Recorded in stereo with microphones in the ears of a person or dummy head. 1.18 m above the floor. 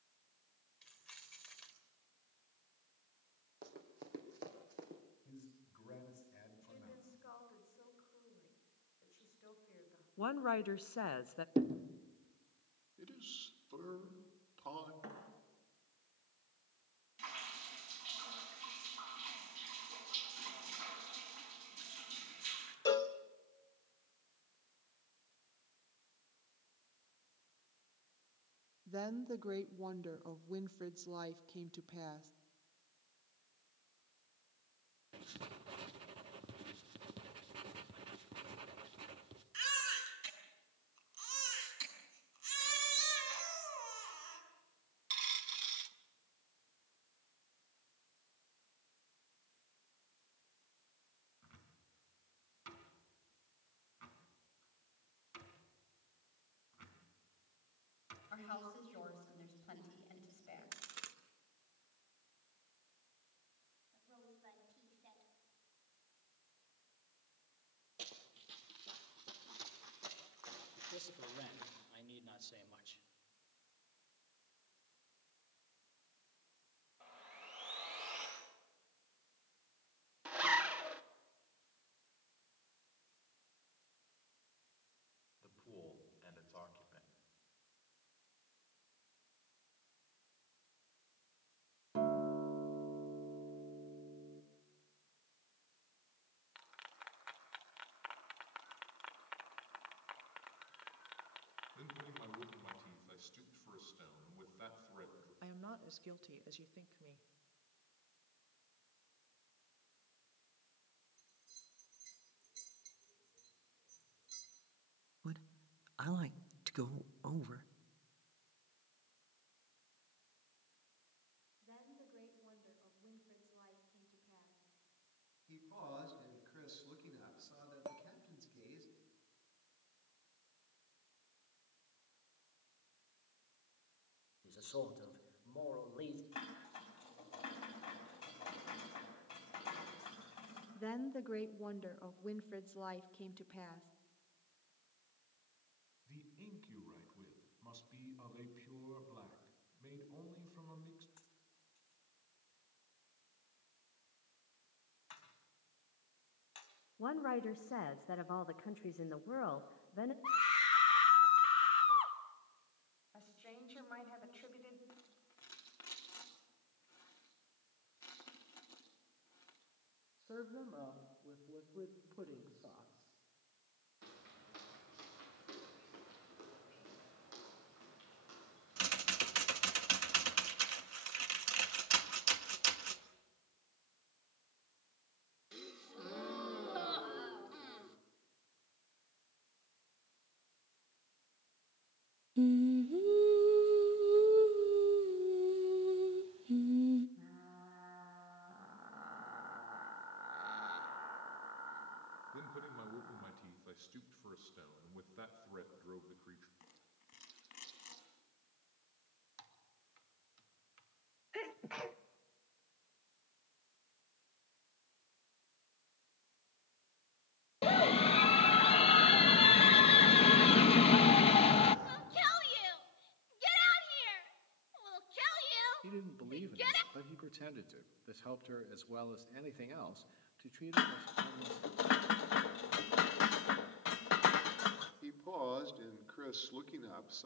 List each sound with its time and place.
0.8 s keys jangling: centre (ahead or behind), 3.5 m
3.6 s running footsteps: 55° right (ahead or behind), 3 m; by 5.0 s 50° right (ahead or behind), 4 m
5.2 s a man speaking: 40° left (ahead or behind), 5.5 m
6.6 s a woman speaking: 50° left (ahead or behind), 3.5 m
10.2 s a woman speaking: 80° left, 0.8 m
11.6 s a thud: 25° right (ahead or behind), 1.3 m
13.0 s a man speaking: 30° right (ahead or behind), 3.5 m
15.0 s a thud: 25° right (ahead or behind), 5.5 m
17.2 s dripping: 40° right (ahead or behind), 5.5 m
22.9 s a cowbell: 20° left (ahead or behind), 1.2 m
28.9 s a woman speaking: 20° right (ahead or behind), 0.6 m
35.1 s writing: 30° right (ahead or behind), 1.0 m
39.5 s a baby crying: 75° right (ahead or behind), 7 m
45.1 s a dropped coin: 60° right (ahead or behind), 1.0 m
51.4 s a cupboard door: 80° right, 3.5 m
58.3 s a woman speaking: 35° left (ahead or behind), 7 m
60.7 s a crack: 65° right (ahead or behind), 1.1 m
63.9 s a woman speaking: 35° right (ahead or behind), 7 m
68.0 s running footsteps: 40° right (ahead or behind), 2.0 m; by 71.8 s 20° right (ahead or behind), 5 m
70.8 s a man speaking: 50° right (ahead or behind), 2.5 m
77.0 s sawing: 10° right (ahead or behind), 8 m
80.2 s a zipper: 5° right (ahead or behind), 1.0 m
85.4 s a man speaking: 5° left (ahead or behind), 4.5 m
92.0 s a guitar: 55° right (ahead or behind), 2 m
96.5 s a clap: 5° right (ahead or behind), 3.5 m
101.8 s a man speaking: 55° right (ahead or behind), 7.5 m
105.4 s a woman speaking: 60° right (ahead or behind), 0.9 m
111.2 s a bell: 20° right (ahead or behind), 4 m
115.2 s a man speaking: 70° right (ahead or behind), 0.6 m
121.6 s a woman speaking: 80° right, 5.5 m
125.5 s a man speaking: 70° right (ahead or behind), 8 m
127.8 s a clink: 25° right (ahead or behind), 0.8 m
134.4 s a man speaking: 55° left (ahead or behind), 2.5 m
136.3 s dishes clattering: 30° left (ahead or behind), 5.5 m
140.8 s a woman speaking: 10° left (ahead or behind), 1.3 m
146.1 s a man speaking: 15° right (ahead or behind), 4 m
151.2 s a dropped coin: 30° left (ahead or behind), 2.5 m
157.0 s a woman speaking: 65° left (ahead or behind), 0.9 m
160.2 s a scream: 25° left (ahead or behind), 1.2 m
163.1 s a woman speaking: centre (ahead or behind), 5.5 m
164.9 s a rattle: 15° left (ahead or behind), 3.5 m
170.2 s a woman speaking: 20° right (ahead or behind), 2.5 m
174.0 s footsteps: 60° right (ahead or behind), 7.5 m; by 179.1 s 80° right, 13 m
178.8 s typing on a keyboard: 85° right, 1.6 m
185.5 s a gasp: centre (ahead or behind), 1.8 m
192.4 s singing: 30° right (ahead or behind), 0.5 m
197.2 s frying: 20° right (ahead or behind), 5 m
202.3 s a man speaking: 65° right (ahead or behind), 1.6 m
206.6 s a rattle: 45° left (ahead or behind), 5 m
209.4 s typing on a keyboard: 60° right (ahead or behind), 2.5 m
211.3 s a sneeze: centre (ahead or behind), 0.5 m
217.6 s a scream: 35° left (ahead or behind), 0.9 m
221.8 s a shout: 50° left (ahead or behind), 1.1 m
225.8 s a man speaking: 50° right (ahead or behind), 1.2 m
230.7 s dishes clattering: 70° left (ahead or behind), 0.9 m
235.0 s a man speaking: 5° right (ahead or behind), 2 m